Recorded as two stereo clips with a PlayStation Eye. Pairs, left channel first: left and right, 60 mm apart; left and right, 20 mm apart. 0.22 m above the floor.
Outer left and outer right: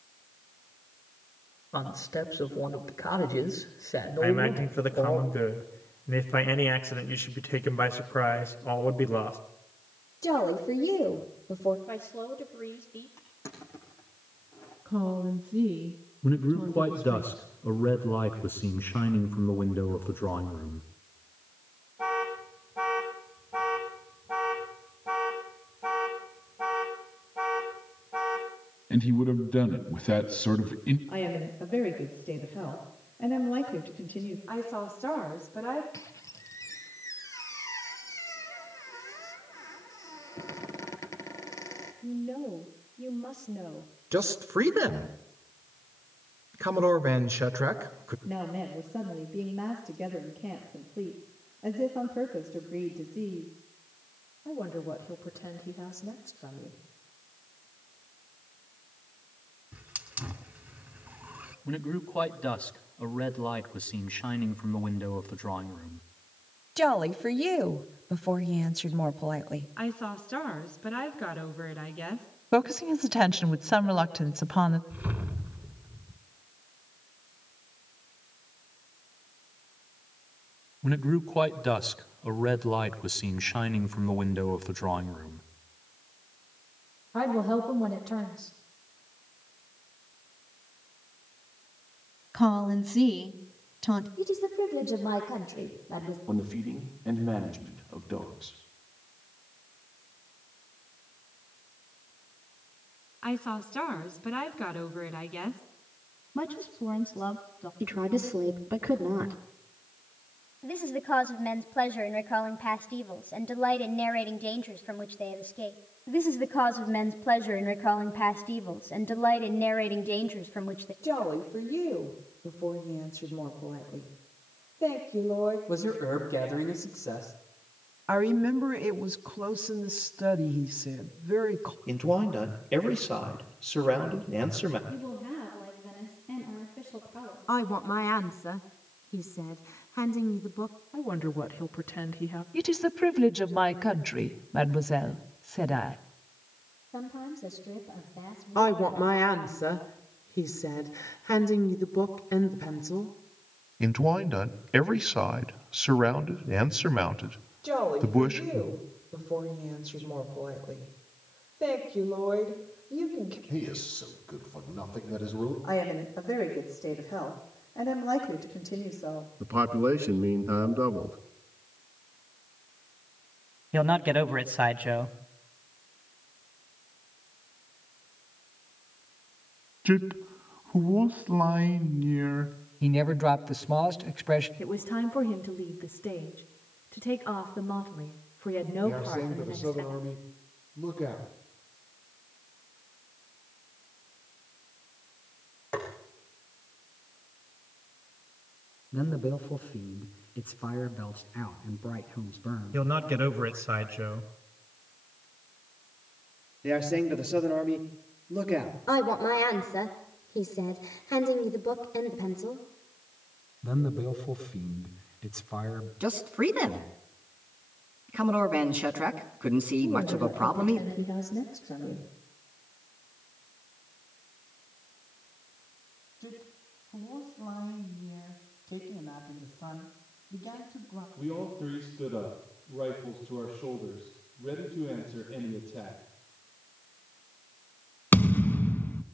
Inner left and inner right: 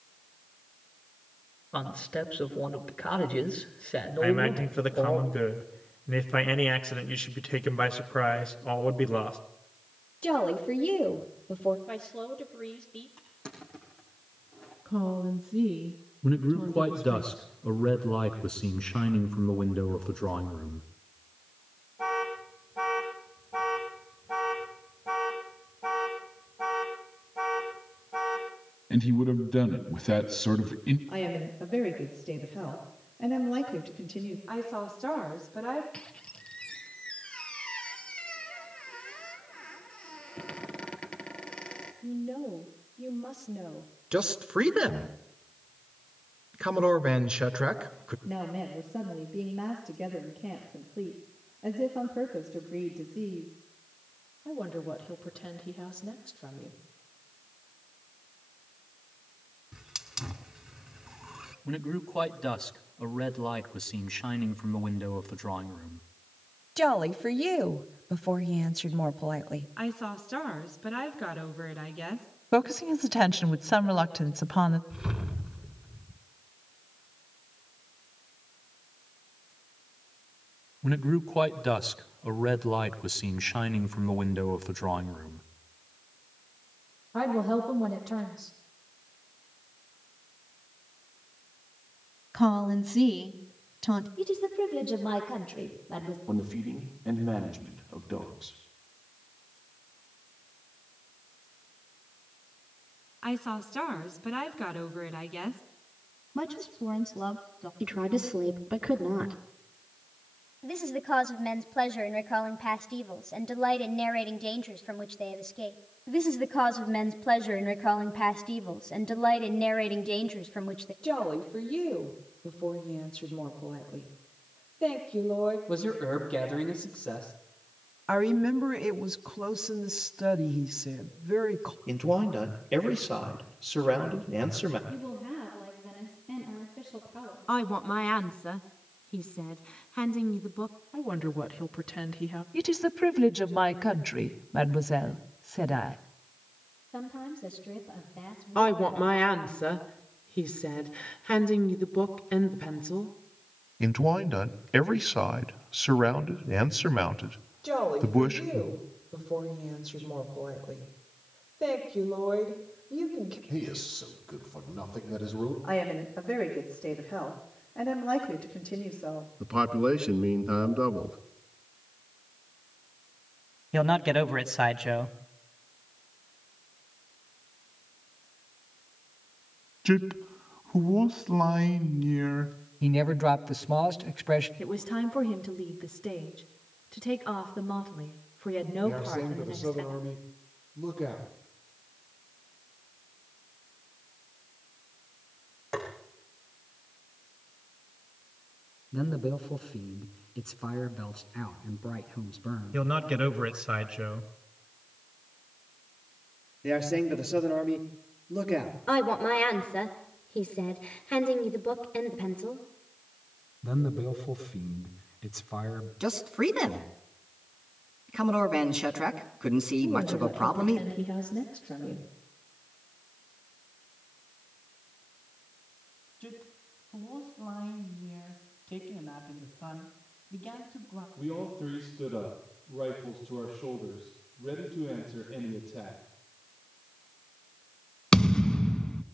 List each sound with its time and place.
1.7 s a man speaking: 65° left (ahead or behind), 3.5 m
4.2 s a man speaking: 45° left (ahead or behind), 3 m
10.2 s a woman speaking: 70° left (ahead or behind), 5 m
11.9 s a woman speaking: 40° left (ahead or behind), 6 m
13.2 s crushing: 45° left (ahead or behind), 7 m
14.8 s a woman speaking: 25° right (ahead or behind), 2.5 m
16.2 s a man speaking: 40° left (ahead or behind), 2 m
22.0 s an alarm: 15° right (ahead or behind), 9.5 m
28.9 s a man speaking: 20° left (ahead or behind), 1.6 m
31.1 s a woman speaking: 25° left (ahead or behind), 5.5 m
34.5 s a woman speaking: 30° left (ahead or behind), 9.5 m
35.9 s a squeak: 65° left (ahead or behind), 2.5 m
42.0 s a woman speaking: 5° left (ahead or behind), 4.5 m
44.1 s a man speaking: 50° right (ahead or behind), 2 m
48.2 s a woman speaking: 5° right (ahead or behind), 5 m
54.5 s a woman speaking: 50° left (ahead or behind), 6.5 m
59.7 s a hiss: 25° right (ahead or behind), 2 m
61.6 s a man speaking: 25° left (ahead or behind), 1.4 m
66.8 s a woman speaking: centre (ahead or behind), 1.0 m
69.8 s a woman speaking: 15° left (ahead or behind), 3 m
72.5 s a woman speaking: 5° right (ahead or behind), 1.0 m
74.9 s a whoosh: 25° right (ahead or behind), 2.5 m
80.8 s a man speaking: 5° left (ahead or behind), 1.0 m
87.1 s a woman speaking: 5° left (ahead or behind), 9.5 m
92.3 s a woman speaking: centre (ahead or behind), 1.3 m
94.2 s a woman speaking: 55° left (ahead or behind), 7.5 m
96.3 s a man speaking: centre (ahead or behind), 7 m
103.2 s a woman speaking: 15° left (ahead or behind), 2.5 m
106.3 s a woman speaking: 25° left (ahead or behind), 1.8 m
107.8 s a woman speaking: 30° right (ahead or behind), 2.5 m
110.6 s a woman speaking: 25° left (ahead or behind), 1.2 m
116.1 s a woman speaking: 40° left (ahead or behind), 1.2 m
121.0 s a woman speaking: 45° left (ahead or behind), 7.5 m
125.7 s a man speaking: 50° left (ahead or behind), 9 m
128.1 s a woman speaking: 25° right (ahead or behind), 1.1 m
131.9 s a man speaking: 5° left (ahead or behind), 5.5 m
134.9 s a woman speaking: 20° left (ahead or behind), 6 m
137.5 s a woman speaking: 55° left (ahead or behind), 1.7 m
140.9 s a woman speaking: 40° left (ahead or behind), 2 m
142.5 s a woman speaking: 5° left (ahead or behind), 1.0 m
146.9 s a woman speaking: 65° left (ahead or behind), 7 m
148.6 s a woman speaking: 65° left (ahead or behind), 2.5 m
153.8 s a man speaking: 10° right (ahead or behind), 0.9 m
157.6 s a woman speaking: 15° right (ahead or behind), 8 m
163.5 s a man speaking: 15° left (ahead or behind), 9.5 m
165.6 s a woman speaking: 65° left (ahead or behind), 10 m
169.4 s a man speaking: 45° right (ahead or behind), 1.9 m
173.7 s a man speaking: 25° right (ahead or behind), 1.3 m
179.8 s a man speaking: 25° right (ahead or behind), 1.7 m
182.8 s a man speaking: centre (ahead or behind), 1.0 m
184.6 s a woman speaking: 35° left (ahead or behind), 3.5 m
188.8 s a man speaking: 15° left (ahead or behind), 7 m
195.7 s tapping: 20° left (ahead or behind), 8 m
198.9 s a man speaking: 30° left (ahead or behind), 3 m
202.7 s a man speaking: 45° right (ahead or behind), 2.5 m
206.6 s a man speaking: 15° right (ahead or behind), 4.5 m
208.9 s a woman speaking: 75° left (ahead or behind), 4 m
213.6 s a man speaking: 10° left (ahead or behind), 2 m
216.0 s a man speaking: 25° right (ahead or behind), 2.5 m
219.8 s a woman speaking: 65° left (ahead or behind), 5 m
226.2 s a man speaking: 80° left, 8.5 m
231.2 s a man speaking: 5° left (ahead or behind), 7.5 m
238.1 s a thud: 35° left (ahead or behind), 1.0 m